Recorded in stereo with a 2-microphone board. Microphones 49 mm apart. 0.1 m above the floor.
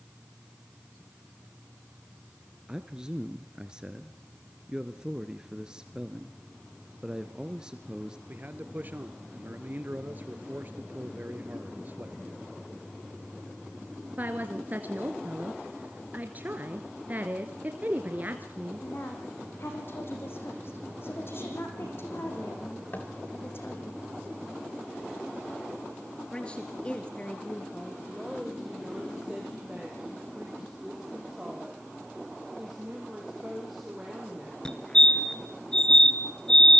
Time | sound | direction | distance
2.7 | a man speaking | 15° right (ahead or behind) | 1.4 m
8.3 | a man speaking | 40° right (ahead or behind) | 1.6 m
14.2 | a woman speaking | 35° right (ahead or behind) | 1.6 m
18.8 | a woman speaking | 55° left (ahead or behind) | 6.5 m
22.9 | tapping | 35° left (ahead or behind) | 3 m
26.3 | a woman speaking | 20° left (ahead or behind) | 2.5 m
28.1 | a woman speaking | 5° right (ahead or behind) | 4 m
34.6 | a fire alarm | 15° left (ahead or behind) | 2.5 m